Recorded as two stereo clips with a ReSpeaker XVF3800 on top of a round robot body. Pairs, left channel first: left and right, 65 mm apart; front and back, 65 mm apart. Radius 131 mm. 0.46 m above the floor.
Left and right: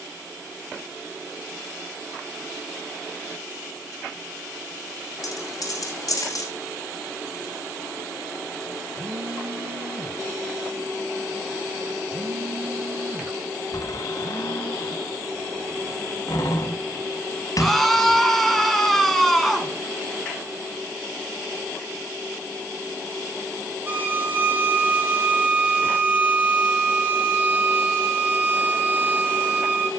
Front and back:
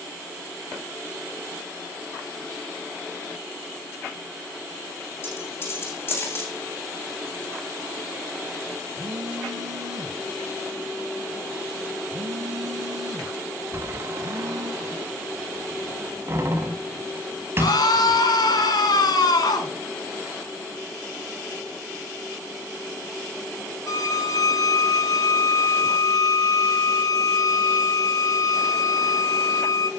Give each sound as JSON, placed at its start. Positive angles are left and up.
{"t": 5.2, "sound": "a dropped coin", "azimuth_deg": 55, "distance_m": 6.5}
{"t": 9.0, "sound": "a phone buzzing", "azimuth_deg": -150, "distance_m": 1.3}
{"t": 13.7, "sound": "a door slam", "azimuth_deg": 125, "distance_m": 3.5}
{"t": 17.6, "sound": "a scream", "azimuth_deg": 0, "distance_m": 6.5}
{"t": 23.9, "sound": "a violin", "azimuth_deg": -25, "distance_m": 4.5}